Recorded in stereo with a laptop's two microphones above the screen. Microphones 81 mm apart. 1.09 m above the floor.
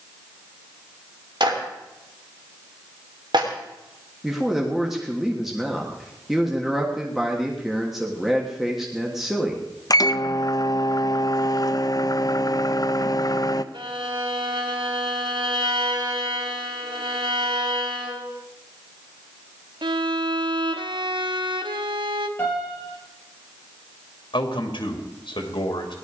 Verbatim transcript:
Before the words could leave his mouth, he was interrupted by the appearance of red-faced Ned Silly. "I'll come too," said Gord.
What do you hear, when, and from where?
1.4 s a clap: 65° right (ahead or behind), 3.5 m
4.2 s a man speaking: 5° right (ahead or behind), 1.4 m
9.9 s a microwave: 50° left (ahead or behind), 0.7 m
13.7 s a violin: 85° right, 2.5 m
19.8 s a violin: 75° right (ahead or behind), 1.0 m
22.4 s a piano: 25° left (ahead or behind), 8.5 m
24.3 s a man speaking: 80° left, 2.5 m